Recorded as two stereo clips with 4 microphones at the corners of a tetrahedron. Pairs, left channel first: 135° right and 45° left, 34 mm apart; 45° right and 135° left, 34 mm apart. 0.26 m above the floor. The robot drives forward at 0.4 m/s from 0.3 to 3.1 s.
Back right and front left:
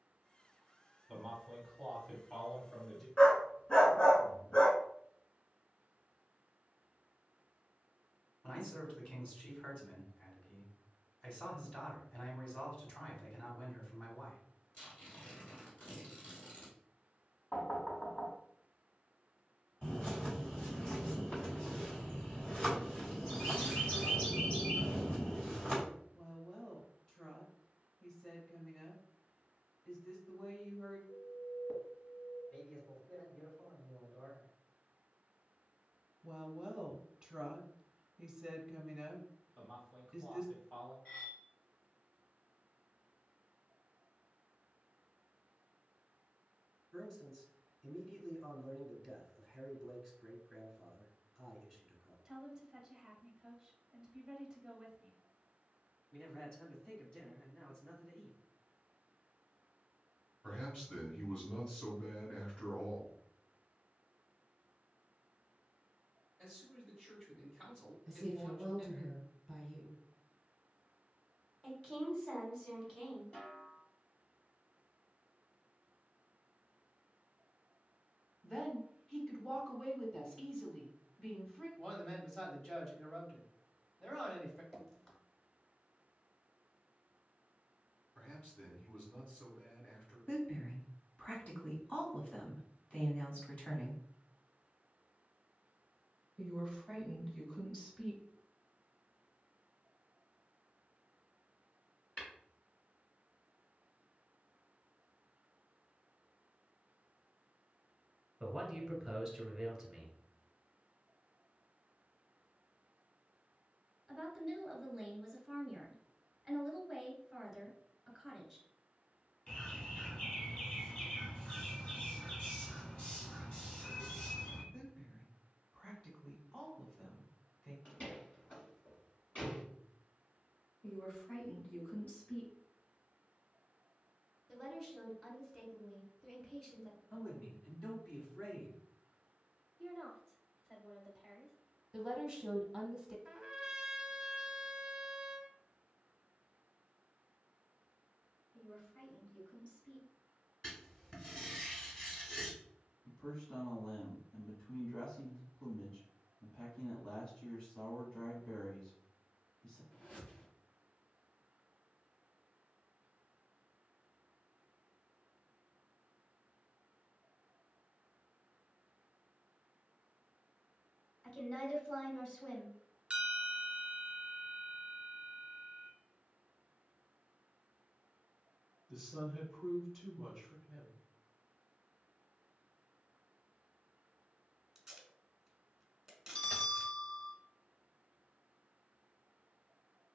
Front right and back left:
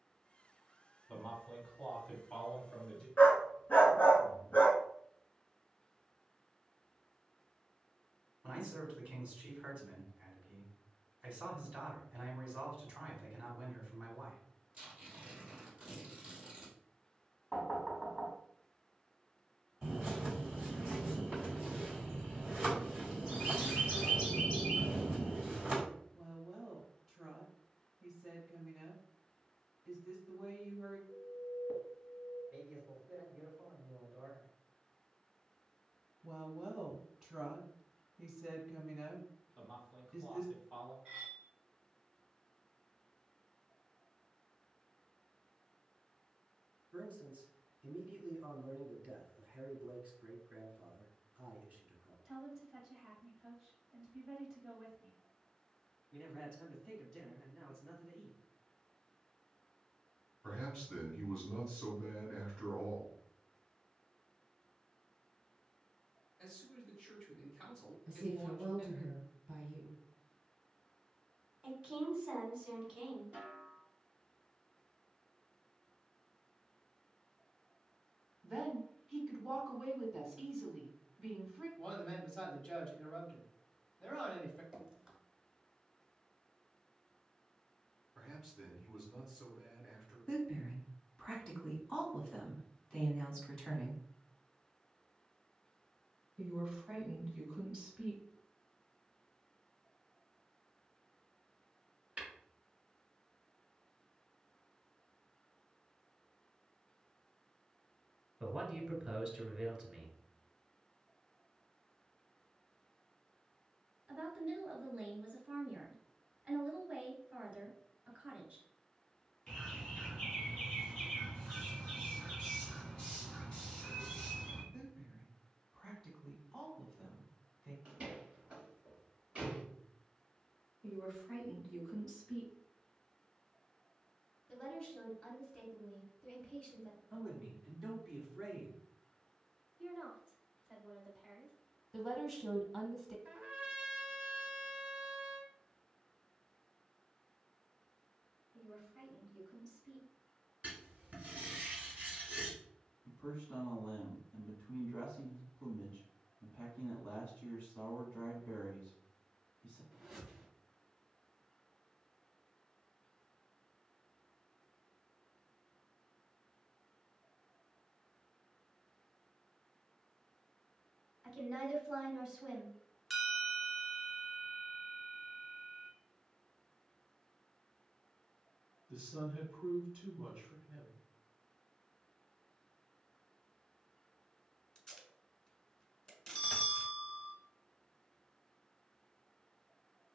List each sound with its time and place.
1.1 s a man speaking: 25° right, 1.6 m; by 3.1 s 65° right, 1.2 m
3.2 s a dog barking: 85° right, 0.6 m
8.4 s a man speaking: 170° right, 1.4 m
14.7 s tearing paper: 165° right, 1.8 m
17.5 s knocking: 130° right, 0.9 m
19.8 s a bird: 155° right, 2.0 m
26.1 s a woman speaking: 125° right, 1.1 m
31.1 s an alarm: 90° right, 1.3 m
32.5 s a man speaking: 155° right, 1.7 m
36.2 s a woman speaking: 100° left, 0.9 m
39.5 s a man speaking: 115° right, 1.9 m
41.0 s cutlery clinking: 165° right, 1.1 m
46.9 s a man speaking: 155° left, 1.3 m
52.2 s a woman speaking: 110° left, 1.2 m
56.1 s a man speaking: 110° right, 1.5 m
60.4 s a man speaking: 130° right, 1.3 m
66.4 s a man speaking: 125° right, 1.2 m
68.1 s a woman speaking: 140° left, 1.3 m
71.6 s a woman speaking: 160° right, 1.8 m
73.3 s a snare drum: straight behind, 1.8 m
78.4 s a woman speaking: 150° right, 1.2 m
81.8 s a man speaking: 110° right, 1.1 m
84.7 s dripping: 170° left, 0.8 m
88.2 s a man speaking: 150° right, 1.3 m
90.3 s a woman speaking: 110° right, 1.7 m
96.4 s a woman speaking: straight behind, 1.4 m
102.2 s tapping: 175° right, 1.8 m
108.4 s a man speaking: 120° left, 1.0 m
114.1 s a woman speaking: 140° left, 1.2 m
119.5 s a bird: 105° right, 1.4 m
124.7 s a woman speaking: 130° right, 1.3 m
127.8 s a door slam: 170° right, 1.6 m
130.8 s a woman speaking: 130° right, 1.5 m
134.5 s a woman speaking: 70° right, 1.1 m
137.1 s a man speaking: 140° right, 1.6 m
139.8 s a woman speaking: 175° right, 1.1 m
141.9 s a woman speaking: 55° left, 0.9 m
143.2 s a trumpet: 120° left, 0.6 m
148.5 s a woman speaking: 125° right, 2.0 m
150.6 s writing: 175° left, 1.2 m
153.1 s a man speaking: 95° right, 1.4 m
159.9 s a whoosh: 145° right, 0.9 m
171.2 s a woman speaking: 165° right, 1.1 m
173.1 s a bell: 50° left, 0.9 m
178.9 s a woman speaking: 150° left, 1.7 m
184.8 s tape being pulled: 20° right, 0.8 m
186.3 s a bell: 75° right, 0.6 m